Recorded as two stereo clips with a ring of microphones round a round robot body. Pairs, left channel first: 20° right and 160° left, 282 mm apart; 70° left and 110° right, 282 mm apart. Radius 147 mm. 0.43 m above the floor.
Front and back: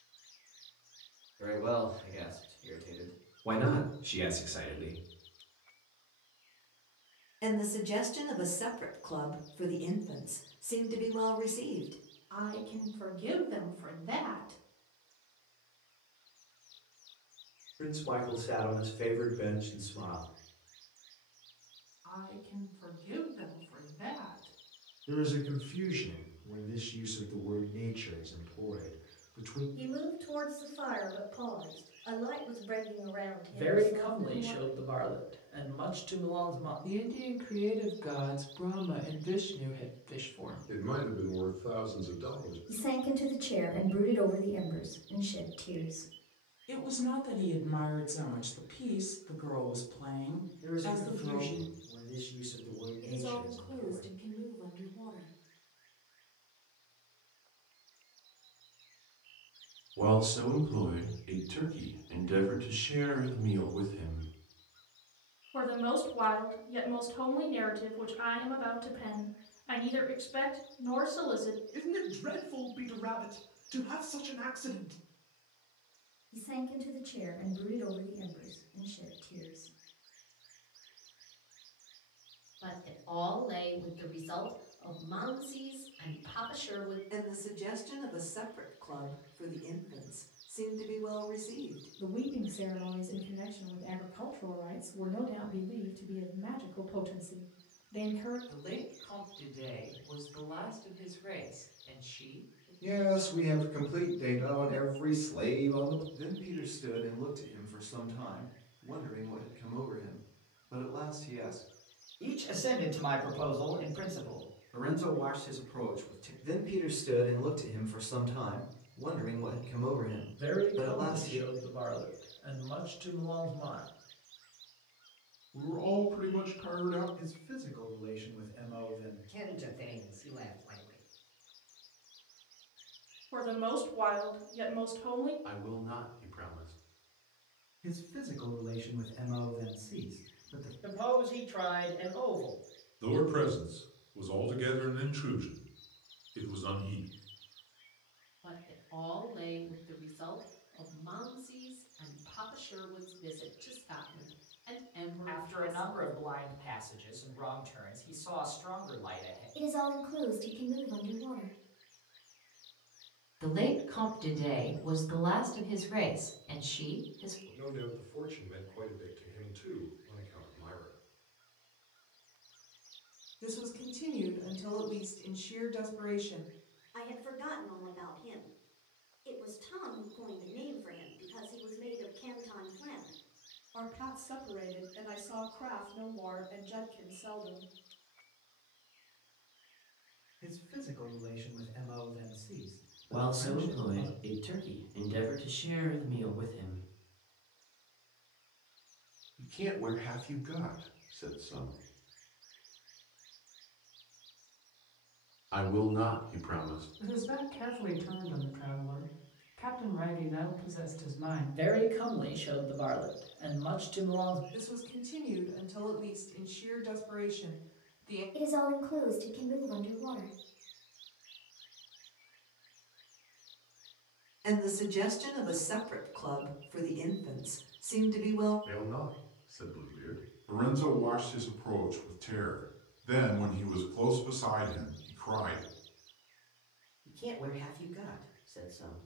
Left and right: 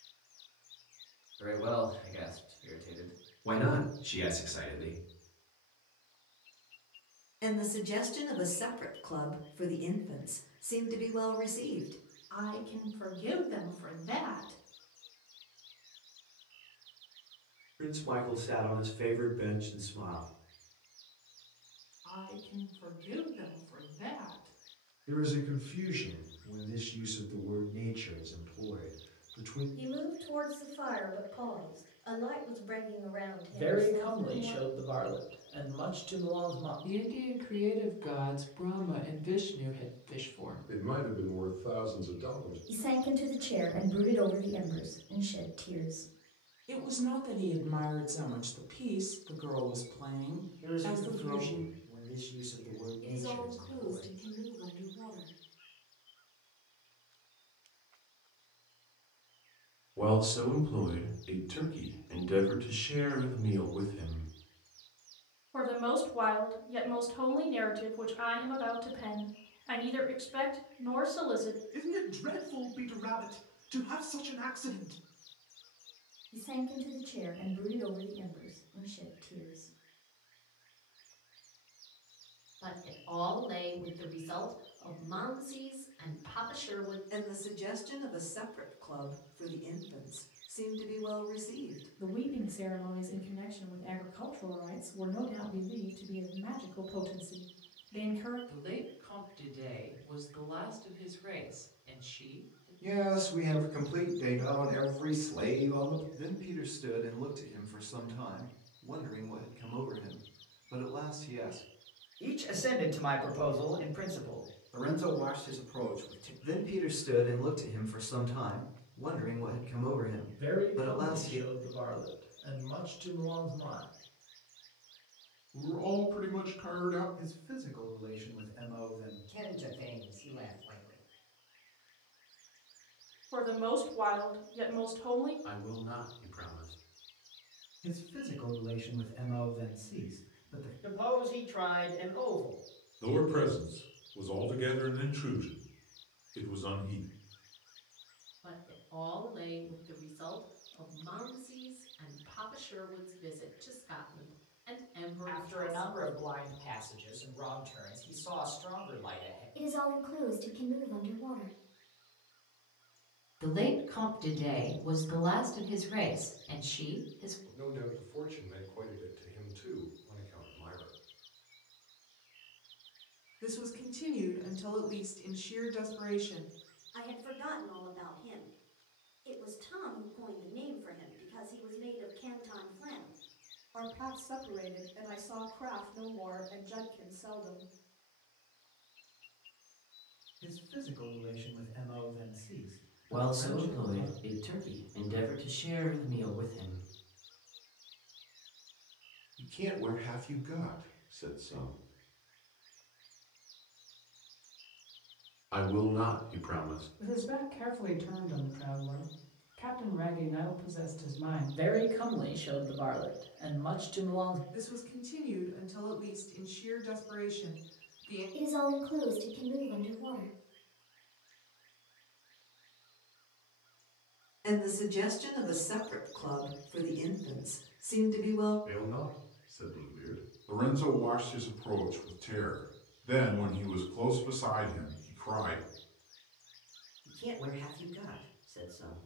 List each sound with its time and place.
1.4 s a man speaking: 95° left, 1.9 m
3.5 s a man speaking: 80° left, 1.1 m
7.4 s a woman speaking: 30° left, 0.9 m
12.3 s a woman speaking: 90° left, 1.3 m
17.8 s a man speaking: 75° right, 1.3 m
22.0 s a woman speaking: 5° left, 1.9 m
25.1 s a man speaking: 115° right, 1.3 m
29.8 s a woman speaking: 105° left, 1.5 m
33.5 s a man speaking: 175° right, 0.9 m
36.8 s a woman speaking: 45° left, 0.8 m
40.7 s a man speaking: 160° right, 1.1 m
42.7 s a woman speaking: 70° right, 1.3 m
46.7 s a woman speaking: 40° right, 0.9 m
50.6 s a man speaking: 55° right, 1.0 m
53.0 s a woman speaking: 55° left, 1.0 m
60.0 s a man speaking: 155° left, 1.3 m
65.5 s a woman speaking: 20° right, 1.1 m
71.7 s a man speaking: 130° right, 1.0 m
76.3 s a woman speaking: 30° right, 1.0 m
82.6 s a woman speaking: 20° left, 1.4 m
87.1 s a woman speaking: 80° left, 1.6 m
92.0 s a woman speaking: 20° left, 1.0 m
98.5 s a woman speaking: 70° right, 1.5 m
102.8 s a man speaking: 65° right, 1.1 m
106.1 s a man speaking: 150° right, 0.9 m
112.2 s a man speaking: 160° left, 1.1 m
114.7 s a man speaking: 165° left, 1.8 m
116.4 s a man speaking: 95° left, 1.6 m
120.4 s a man speaking: 125° right, 1.2 m
125.5 s a man speaking: 10° left, 1.0 m
127.2 s a man speaking: straight behind, 1.4 m
129.3 s a man speaking: 100° right, 1.2 m
133.3 s a woman speaking: 175° left, 0.9 m
135.4 s a man speaking: 100° left, 1.6 m
137.8 s a man speaking: 85° left, 2.0 m
140.8 s a man speaking: 100° left, 1.3 m
143.0 s a man speaking: 145° left, 0.9 m
148.4 s a woman speaking: 80° right, 1.8 m
155.3 s a man speaking: 5° left, 1.7 m
159.6 s a woman speaking: 80° left, 1.3 m
163.4 s a woman speaking: straight ahead, 1.8 m
167.4 s a man speaking: 170° left, 1.3 m
173.4 s a woman speaking: 15° right, 0.8 m
176.9 s a woman speaking: 80° right, 1.1 m
183.7 s a woman speaking: 175° right, 0.8 m
190.4 s a man speaking: 50° left, 1.3 m
193.1 s a man speaking: 130° left, 1.1 m
199.4 s a man speaking: 125° right, 0.9 m
205.5 s a man speaking: 145° left, 1.5 m
207.0 s a woman speaking: straight ahead, 1.7 m
211.6 s a man speaking: 170° right, 0.8 m
214.5 s a woman speaking: 60° left, 1.6 m
218.3 s a woman speaking: 130° right, 1.5 m
224.4 s a woman speaking: 150° left, 1.6 m
228.7 s a man speaking: 20° right, 1.6 m
230.5 s a man speaking: straight behind, 1.2 m
237.1 s a man speaking: 105° right, 1.0 m